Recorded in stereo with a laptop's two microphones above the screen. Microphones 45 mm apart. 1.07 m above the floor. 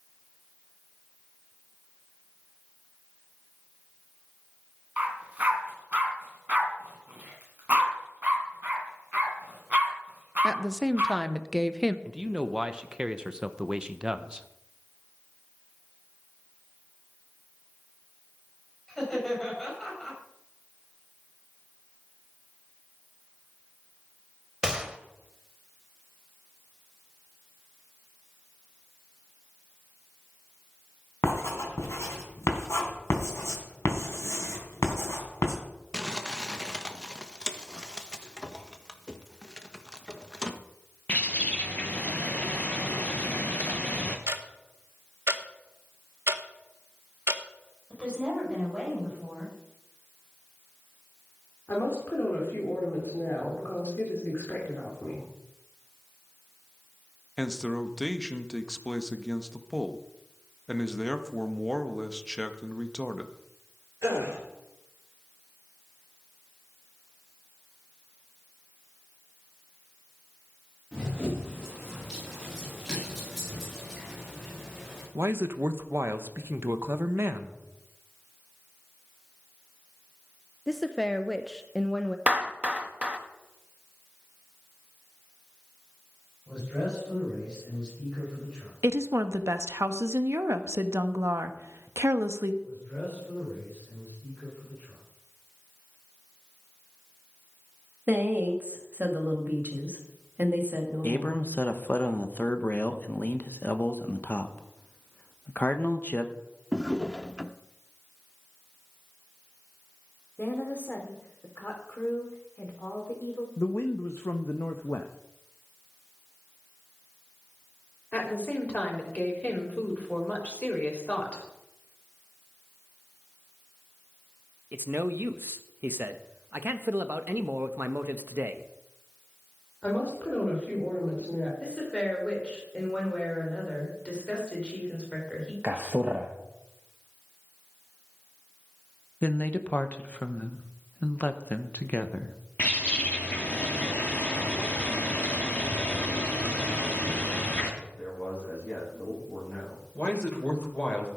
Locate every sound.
5.0 s a dog barking: 35° right (ahead or behind), 2.5 m
10.4 s a woman speaking: 5° right (ahead or behind), 0.6 m
12.1 s a man speaking: 15° right (ahead or behind), 0.9 m
18.9 s laughter: 10° left (ahead or behind), 5 m
24.6 s a gunshot: 15° right (ahead or behind), 1.0 m
31.2 s writing: 80° left, 4 m
35.9 s crumpling: 15° left (ahead or behind), 1.5 m
41.1 s a bird: 35° left (ahead or behind), 1.0 m
44.3 s ticking: 60° right (ahead or behind), 1.0 m
47.9 s a woman speaking: 20° right (ahead or behind), 6 m
51.7 s a woman speaking: 55° left (ahead or behind), 4 m
57.4 s a man speaking: 5° right (ahead or behind), 1.4 m
64.0 s a gasp: 85° right, 5 m
70.9 s running footsteps: 10° right (ahead or behind), 6 m; by 75.0 s centre (ahead or behind), 8 m
75.2 s a man speaking: 55° right (ahead or behind), 1.0 m
80.7 s a woman speaking: 10° left (ahead or behind), 0.5 m
82.3 s a clap: 30° right (ahead or behind), 1.6 m
86.5 s a man speaking: 15° left (ahead or behind), 5.5 m
88.8 s a woman speaking: 80° right, 1.1 m
92.6 s a man speaking: 50° left (ahead or behind), 4 m
98.1 s a woman speaking: 40° right (ahead or behind), 1.9 m
101.0 s a man speaking: 40° left (ahead or behind), 0.9 m
106.7 s a drawer: 15° left (ahead or behind), 0.8 m
110.4 s a woman speaking: 45° left (ahead or behind), 3.5 m
113.6 s a man speaking: 65° left (ahead or behind), 0.8 m
118.1 s a woman speaking: 35° left (ahead or behind), 4.5 m
124.7 s a man speaking: 50° right (ahead or behind), 1.1 m
129.8 s a woman speaking: 30° left (ahead or behind), 4 m
131.6 s a woman speaking: 25° left (ahead or behind), 4 m
135.6 s a man speaking: 35° right (ahead or behind), 0.9 m
139.2 s a woman speaking: 35° left (ahead or behind), 0.9 m
142.6 s a bird: 40° left (ahead or behind), 3 m
147.8 s a man speaking: 45° left (ahead or behind), 8.5 m
149.9 s a man speaking: 35° left (ahead or behind), 4 m